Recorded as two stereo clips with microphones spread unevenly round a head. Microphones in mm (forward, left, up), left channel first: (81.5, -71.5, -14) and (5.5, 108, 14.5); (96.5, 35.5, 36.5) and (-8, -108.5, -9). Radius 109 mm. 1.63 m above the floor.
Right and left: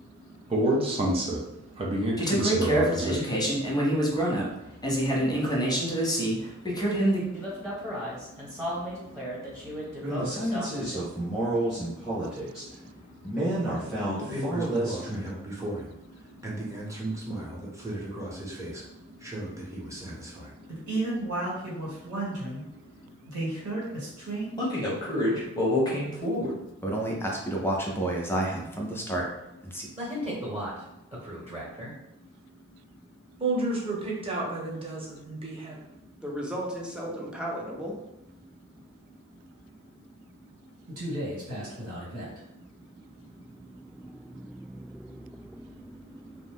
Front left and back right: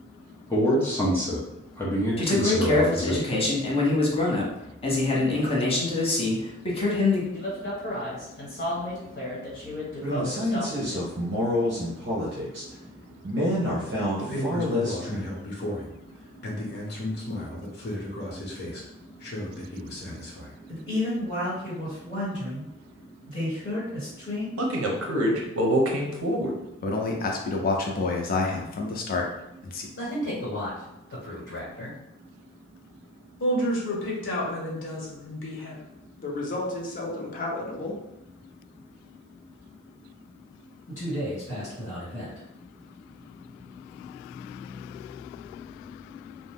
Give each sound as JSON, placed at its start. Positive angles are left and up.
{"t": 0.5, "sound": "a man speaking", "azimuth_deg": 100, "distance_m": 0.6}
{"t": 2.2, "sound": "a man speaking", "azimuth_deg": 5, "distance_m": 0.9}
{"t": 7.3, "sound": "a man speaking", "azimuth_deg": 45, "distance_m": 1.3}
{"t": 10.0, "sound": "a man speaking", "azimuth_deg": -160, "distance_m": 0.7}
{"t": 14.2, "sound": "a man speaking", "azimuth_deg": 40, "distance_m": 0.9}
{"t": 20.7, "sound": "a man speaking", "azimuth_deg": 120, "distance_m": 1.7}
{"t": 24.6, "sound": "a man speaking", "azimuth_deg": -145, "distance_m": 0.6}
{"t": 26.8, "sound": "a man speaking", "azimuth_deg": 10, "distance_m": 0.5}
{"t": 29.9, "sound": "a man speaking", "azimuth_deg": 45, "distance_m": 1.1}
{"t": 33.4, "sound": "a woman speaking", "azimuth_deg": 50, "distance_m": 1.1}
{"t": 36.2, "sound": "a woman speaking", "azimuth_deg": 30, "distance_m": 0.7}
{"t": 40.9, "sound": "a man speaking", "azimuth_deg": 125, "distance_m": 1.7}